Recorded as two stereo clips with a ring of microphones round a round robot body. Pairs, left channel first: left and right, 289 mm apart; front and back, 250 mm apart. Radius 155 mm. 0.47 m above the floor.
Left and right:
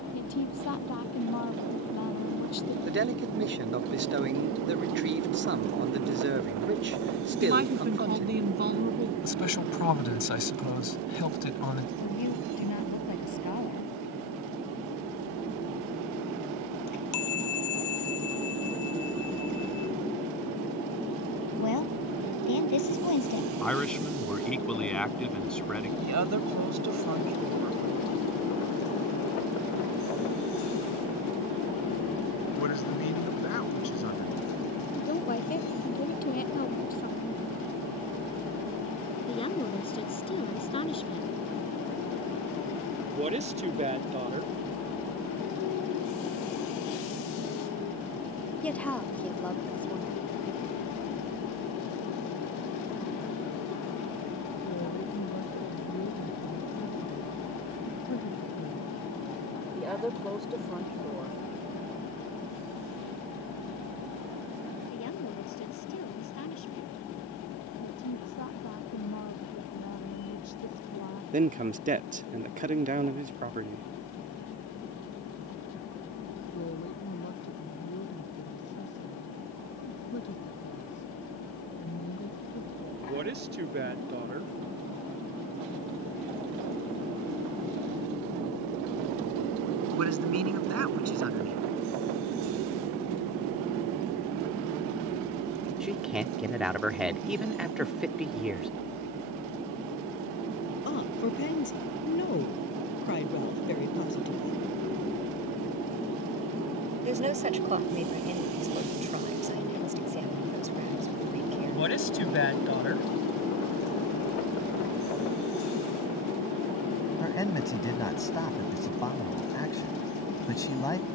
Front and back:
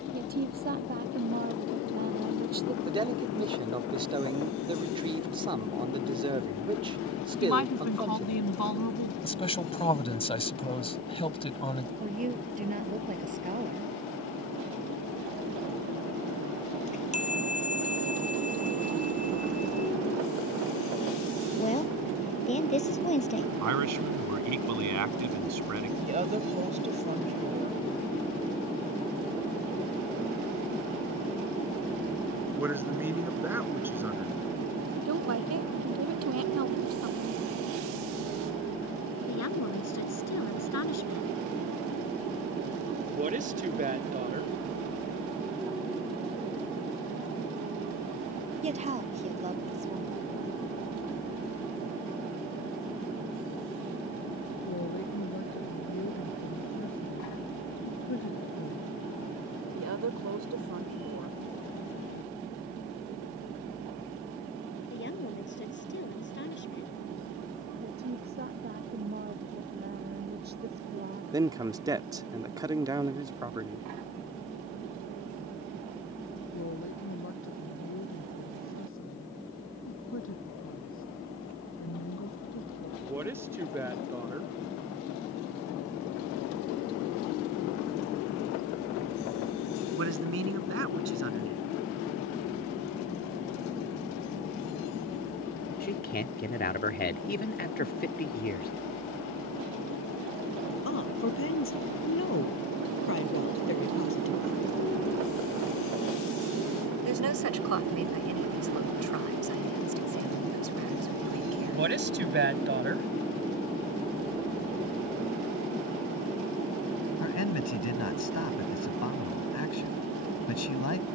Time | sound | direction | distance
0.1 | a woman speaking | 130° left | ?
2.9 | a man speaking | 115° right | ?
7.4 | a woman speaking | 30° right | ?
9.2 | a man speaking | 70° left | ?
12.0 | a woman speaking | 120° left | ?
16.9 | a chime | 60° left | ?
21.6 | a woman speaking | 65° left | ?
23.6 | a man speaking | 175° left | ?
26.0 | a woman speaking | 115° right | ?
32.6 | a man speaking | 100° left | ?
35.0 | a woman speaking | 155° left | ?
39.3 | a woman speaking | 20° left | ?
43.1 | a woman speaking | 145° right | ?
48.6 | a woman speaking | 170° left | ?
54.7 | a woman speaking | 40° left | ?
59.8 | a woman speaking | straight behind | ?
64.9 | a woman speaking | 45° left | ?
67.8 | a woman speaking | 130° left | ?
71.3 | a man speaking | 120° right | ?
76.5 | a woman speaking | 35° left | ?
83.0 | a woman speaking | 105° right | ?
90.0 | a man speaking | 130° right | ?
95.8 | a man speaking | 5° right | ?
100.8 | a woman speaking | 35° left | ?
107.0 | a woman speaking | 155° right | ?
111.7 | a woman speaking | 135° left | ?
117.2 | a man speaking | 10° left | ?